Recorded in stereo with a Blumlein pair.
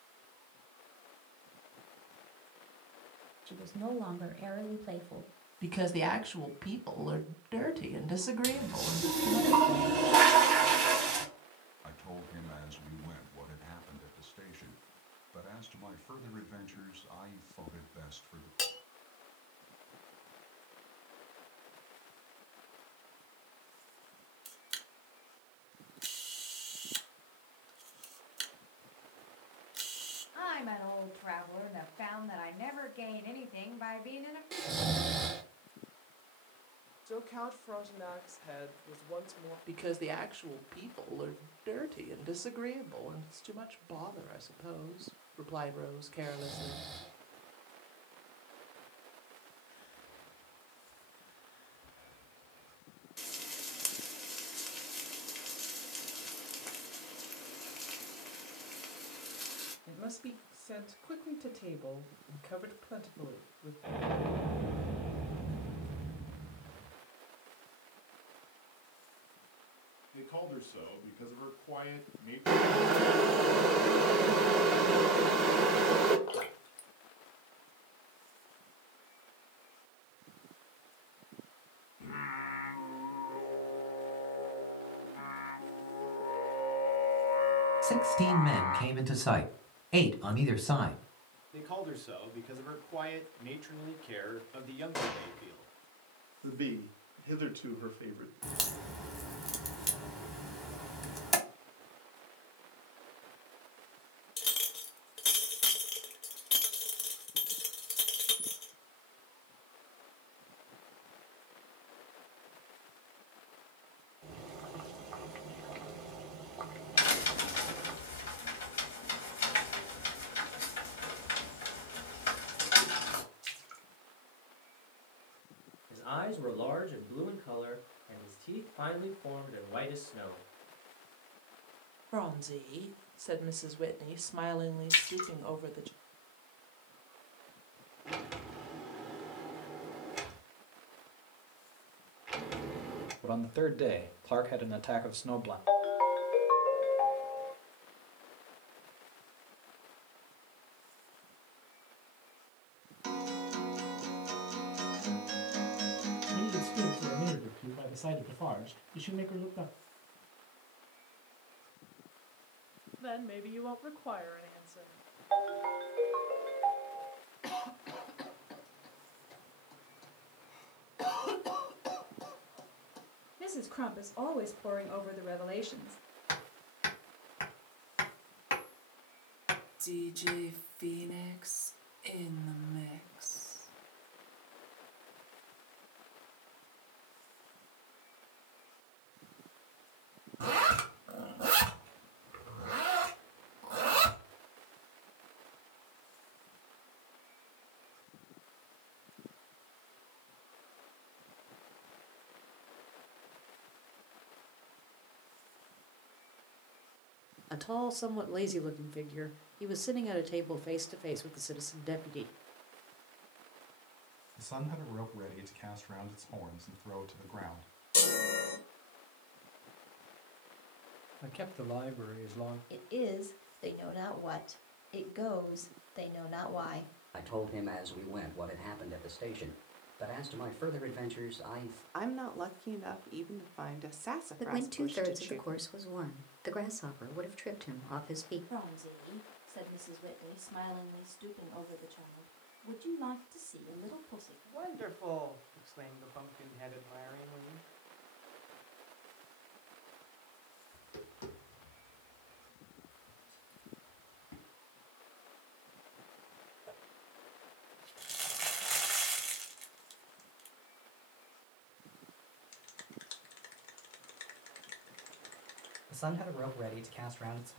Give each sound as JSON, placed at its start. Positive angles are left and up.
{"t": 3.5, "sound": "a woman speaking", "azimuth_deg": -20, "distance_m": 0.8}
{"t": 5.6, "sound": "a woman speaking", "azimuth_deg": -10, "distance_m": 0.9}
{"t": 8.4, "sound": "a toilet flushing", "azimuth_deg": -30, "distance_m": 0.7}
{"t": 11.8, "sound": "a man speaking", "azimuth_deg": -10, "distance_m": 0.8}
{"t": 18.6, "sound": "a bell", "azimuth_deg": 30, "distance_m": 0.5}
{"t": 24.4, "sound": "a camera shutter", "azimuth_deg": -15, "distance_m": 0.6}
{"t": 30.4, "sound": "a woman speaking", "azimuth_deg": 55, "distance_m": 0.7}
{"t": 34.5, "sound": "snoring", "azimuth_deg": -15, "distance_m": 0.6}
{"t": 37.1, "sound": "a woman speaking", "azimuth_deg": 15, "distance_m": 0.6}
{"t": 39.7, "sound": "a woman speaking", "azimuth_deg": -30, "distance_m": 0.6}
{"t": 46.2, "sound": "snoring", "azimuth_deg": -15, "distance_m": 0.5}
{"t": 49.7, "sound": "whispering", "azimuth_deg": 65, "distance_m": 0.8}
{"t": 53.2, "sound": "frying", "azimuth_deg": 10, "distance_m": 0.6}
{"t": 59.9, "sound": "a woman speaking", "azimuth_deg": 10, "distance_m": 0.6}
{"t": 63.8, "sound": "an explosion", "azimuth_deg": -10, "distance_m": 0.8}
{"t": 70.1, "sound": "a man speaking", "azimuth_deg": 70, "distance_m": 0.8}
{"t": 72.5, "sound": "boiling", "azimuth_deg": -25, "distance_m": 0.7}
{"t": 76.3, "sound": "dripping", "azimuth_deg": 50, "distance_m": 0.5}
{"t": 82.0, "sound": "singing", "azimuth_deg": 55, "distance_m": 0.5}
{"t": 87.8, "sound": "a man speaking", "azimuth_deg": -5, "distance_m": 0.8}
{"t": 91.5, "sound": "a man speaking", "azimuth_deg": -35, "distance_m": 0.7}
{"t": 95.0, "sound": "a gunshot", "azimuth_deg": 10, "distance_m": 0.6}
{"t": 96.4, "sound": "a man speaking", "azimuth_deg": -70, "distance_m": 0.6}
{"t": 98.4, "sound": "a crack", "azimuth_deg": 0, "distance_m": 0.7}
{"t": 104.4, "sound": "a clink", "azimuth_deg": 20, "distance_m": 0.5}
{"t": 114.2, "sound": "boiling", "azimuth_deg": -30, "distance_m": 0.6}
{"t": 117.0, "sound": "a crack", "azimuth_deg": 60, "distance_m": 0.7}
{"t": 123.4, "sound": "a splash", "azimuth_deg": -15, "distance_m": 0.8}
{"t": 125.9, "sound": "a man speaking", "azimuth_deg": 50, "distance_m": 0.7}
{"t": 132.1, "sound": "a woman speaking", "azimuth_deg": -45, "distance_m": 0.5}
{"t": 134.9, "sound": "a splash", "azimuth_deg": 65, "distance_m": 0.6}
{"t": 138.1, "sound": "a sliding door", "azimuth_deg": -15, "distance_m": 0.6}
{"t": 143.2, "sound": "a man speaking", "azimuth_deg": -45, "distance_m": 0.5}
{"t": 145.7, "sound": "a ringtone", "azimuth_deg": 20, "distance_m": 0.6}
{"t": 153.0, "sound": "a guitar", "azimuth_deg": -40, "distance_m": 0.5}
{"t": 156.3, "sound": "a man speaking", "azimuth_deg": -10, "distance_m": 0.9}
{"t": 163.0, "sound": "a woman speaking", "azimuth_deg": 20, "distance_m": 0.6}
{"t": 165.3, "sound": "a ringtone", "azimuth_deg": -15, "distance_m": 0.8}
{"t": 167.4, "sound": "a cough", "azimuth_deg": 20, "distance_m": 0.5}
{"t": 173.4, "sound": "a woman speaking", "azimuth_deg": 20, "distance_m": 0.6}
{"t": 176.3, "sound": "hammering", "azimuth_deg": 65, "distance_m": 0.8}
{"t": 179.8, "sound": "a woman speaking", "azimuth_deg": -40, "distance_m": 0.6}
{"t": 190.4, "sound": "a zipper", "azimuth_deg": -55, "distance_m": 0.6}
{"t": 207.5, "sound": "a woman speaking", "azimuth_deg": 0, "distance_m": 0.5}
{"t": 214.4, "sound": "a man speaking", "azimuth_deg": -10, "distance_m": 0.8}
{"t": 217.9, "sound": "a chime", "azimuth_deg": 65, "distance_m": 0.6}
{"t": 221.2, "sound": "a man speaking", "azimuth_deg": 10, "distance_m": 0.6}
{"t": 222.7, "sound": "a woman speaking", "azimuth_deg": 40, "distance_m": 0.6}
{"t": 227.1, "sound": "a man speaking", "azimuth_deg": -20, "distance_m": 0.7}
{"t": 231.9, "sound": "a woman speaking", "azimuth_deg": -15, "distance_m": 0.5}
{"t": 234.4, "sound": "a woman speaking", "azimuth_deg": 0, "distance_m": 0.6}
{"t": 238.5, "sound": "a woman speaking", "azimuth_deg": -50, "distance_m": 0.7}
{"t": 244.4, "sound": "a man speaking", "azimuth_deg": -35, "distance_m": 0.7}
{"t": 250.7, "sound": "tapping", "azimuth_deg": 70, "distance_m": 0.9}
{"t": 256.7, "sound": "crumpling", "azimuth_deg": -10, "distance_m": 0.7}
{"t": 262.5, "sound": "a finger snap", "azimuth_deg": 50, "distance_m": 0.5}
{"t": 265.9, "sound": "a man speaking", "azimuth_deg": -20, "distance_m": 0.7}